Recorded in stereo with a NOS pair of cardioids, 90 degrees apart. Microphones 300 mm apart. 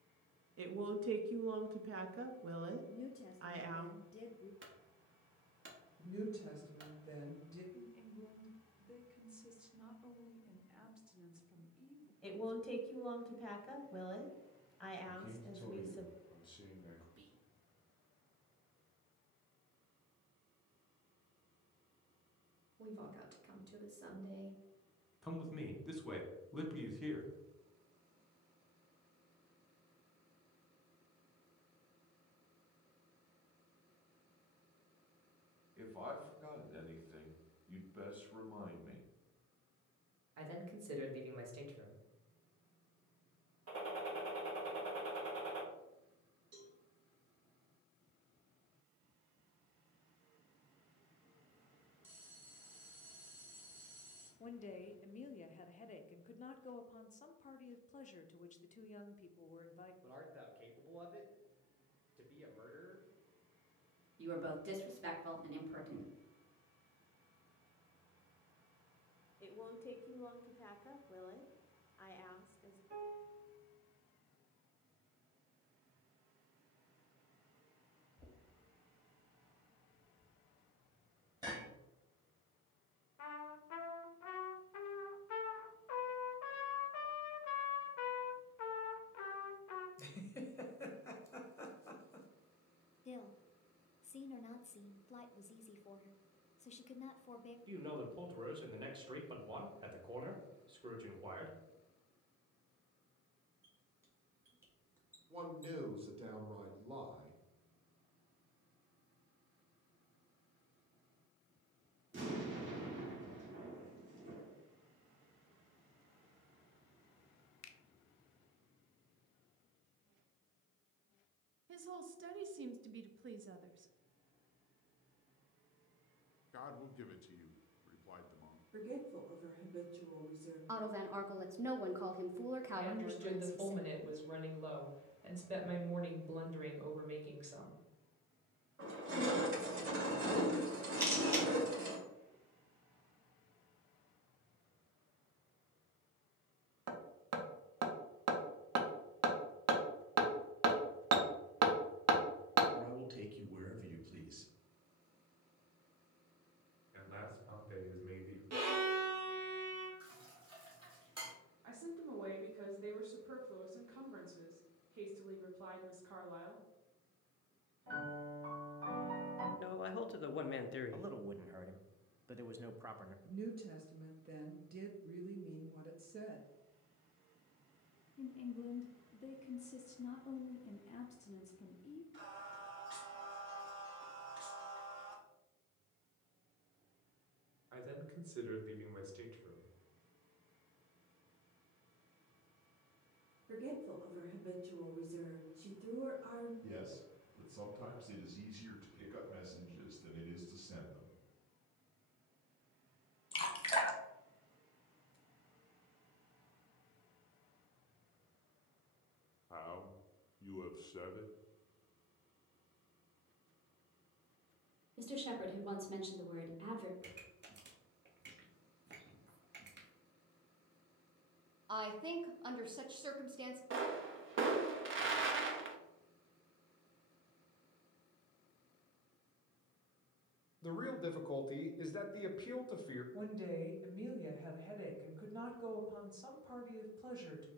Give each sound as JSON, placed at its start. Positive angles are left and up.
{"t": 0.6, "sound": "a woman speaking", "azimuth_deg": -50, "distance_m": 0.8}
{"t": 2.9, "sound": "a woman speaking", "azimuth_deg": 20, "distance_m": 0.5}
{"t": 4.6, "sound": "a clunk", "azimuth_deg": -40, "distance_m": 1.1}
{"t": 6.0, "sound": "a woman speaking", "azimuth_deg": -15, "distance_m": 1.5}
{"t": 7.7, "sound": "a woman speaking", "azimuth_deg": -5, "distance_m": 0.9}
{"t": 12.2, "sound": "a woman speaking", "azimuth_deg": 0, "distance_m": 1.1}
{"t": 15.1, "sound": "a man speaking", "azimuth_deg": 15, "distance_m": 0.9}
{"t": 17.2, "sound": "whispering", "azimuth_deg": -50, "distance_m": 0.8}
{"t": 22.8, "sound": "a woman speaking", "azimuth_deg": -35, "distance_m": 1.6}
{"t": 25.2, "sound": "a man speaking", "azimuth_deg": 0, "distance_m": 1.3}
{"t": 35.8, "sound": "a man speaking", "azimuth_deg": -5, "distance_m": 1.3}
{"t": 40.4, "sound": "a man speaking", "azimuth_deg": -60, "distance_m": 1.1}
{"t": 43.7, "sound": "a gunshot", "azimuth_deg": -55, "distance_m": 1.7}
{"t": 46.5, "sound": "a cowbell", "azimuth_deg": -55, "distance_m": 1.7}
{"t": 52.0, "sound": "a bell", "azimuth_deg": -5, "distance_m": 1.5}
{"t": 54.4, "sound": "a woman speaking", "azimuth_deg": 25, "distance_m": 0.5}
{"t": 60.0, "sound": "a man speaking", "azimuth_deg": -5, "distance_m": 0.9}
{"t": 64.2, "sound": "a woman speaking", "azimuth_deg": -40, "distance_m": 1.6}
{"t": 69.4, "sound": "a woman speaking", "azimuth_deg": 5, "distance_m": 0.7}
{"t": 72.9, "sound": "a piano", "azimuth_deg": -35, "distance_m": 1.0}
{"t": 78.2, "sound": "knocking", "azimuth_deg": -15, "distance_m": 1.7}
{"t": 83.2, "sound": "a trumpet", "azimuth_deg": 65, "distance_m": 0.7}
{"t": 90.0, "sound": "a giggle", "azimuth_deg": 10, "distance_m": 0.9}
{"t": 93.0, "sound": "a woman speaking", "azimuth_deg": 20, "distance_m": 0.5}
{"t": 97.7, "sound": "a man speaking", "azimuth_deg": -15, "distance_m": 1.2}
{"t": 103.6, "sound": "a squeak", "azimuth_deg": -10, "distance_m": 1.7}
{"t": 105.3, "sound": "a man speaking", "azimuth_deg": -20, "distance_m": 1.3}
{"t": 112.1, "sound": "an explosion", "azimuth_deg": -40, "distance_m": 1.7}
{"t": 117.6, "sound": "a finger snap", "azimuth_deg": 65, "distance_m": 0.6}
{"t": 121.7, "sound": "a woman speaking", "azimuth_deg": -40, "distance_m": 0.6}
{"t": 126.5, "sound": "a man speaking", "azimuth_deg": 45, "distance_m": 0.6}
{"t": 128.7, "sound": "a woman speaking", "azimuth_deg": -40, "distance_m": 1.6}
{"t": 130.7, "sound": "a woman speaking", "azimuth_deg": -10, "distance_m": 0.7}
{"t": 132.7, "sound": "a woman speaking", "azimuth_deg": -25, "distance_m": 1.9}
{"t": 138.8, "sound": "crushing", "azimuth_deg": -45, "distance_m": 2.0}
{"t": 141.0, "sound": "a camera shutter", "azimuth_deg": -10, "distance_m": 1.6}
{"t": 146.9, "sound": "hammering", "azimuth_deg": -60, "distance_m": 0.8}
{"t": 152.7, "sound": "a man speaking", "azimuth_deg": -30, "distance_m": 1.2}
{"t": 156.9, "sound": "a man speaking", "azimuth_deg": -30, "distance_m": 2.0}
{"t": 158.5, "sound": "a violin", "azimuth_deg": -55, "distance_m": 1.1}
{"t": 160.0, "sound": "dishes clattering", "azimuth_deg": -20, "distance_m": 1.8}
{"t": 161.6, "sound": "a woman speaking", "azimuth_deg": -65, "distance_m": 1.0}
{"t": 167.9, "sound": "a piano", "azimuth_deg": -45, "distance_m": 2.0}
{"t": 169.6, "sound": "a man speaking", "azimuth_deg": 40, "distance_m": 0.6}
{"t": 170.9, "sound": "a man speaking", "azimuth_deg": -10, "distance_m": 0.5}
{"t": 173.2, "sound": "a woman speaking", "azimuth_deg": -30, "distance_m": 0.7}
{"t": 178.2, "sound": "a woman speaking", "azimuth_deg": 20, "distance_m": 0.5}
{"t": 182.1, "sound": "singing", "azimuth_deg": -40, "distance_m": 1.7}
{"t": 187.7, "sound": "a man speaking", "azimuth_deg": -70, "distance_m": 1.1}
{"t": 193.5, "sound": "a woman speaking", "azimuth_deg": -40, "distance_m": 1.6}
{"t": 196.6, "sound": "a man speaking", "azimuth_deg": -60, "distance_m": 2.0}
{"t": 203.3, "sound": "dripping", "azimuth_deg": 20, "distance_m": 1.0}
{"t": 209.5, "sound": "a man speaking", "azimuth_deg": 15, "distance_m": 0.6}
{"t": 215.0, "sound": "a woman speaking", "azimuth_deg": -20, "distance_m": 1.3}
{"t": 217.0, "sound": "a pop", "azimuth_deg": -35, "distance_m": 1.0}
{"t": 221.7, "sound": "a woman speaking", "azimuth_deg": -15, "distance_m": 0.8}
{"t": 223.7, "sound": "a pop", "azimuth_deg": -40, "distance_m": 0.7}
{"t": 230.6, "sound": "a man speaking", "azimuth_deg": 15, "distance_m": 0.8}
{"t": 233.1, "sound": "a woman speaking", "azimuth_deg": -15, "distance_m": 1.6}